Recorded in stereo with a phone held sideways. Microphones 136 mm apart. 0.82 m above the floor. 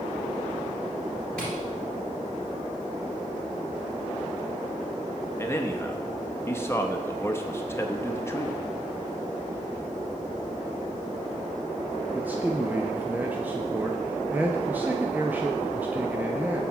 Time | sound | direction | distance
1.4 | tapping | 5° left (ahead or behind) | 3 m
5.4 | a man speaking | 20° left (ahead or behind) | 0.6 m
12.1 | a man speaking | 15° right (ahead or behind) | 0.5 m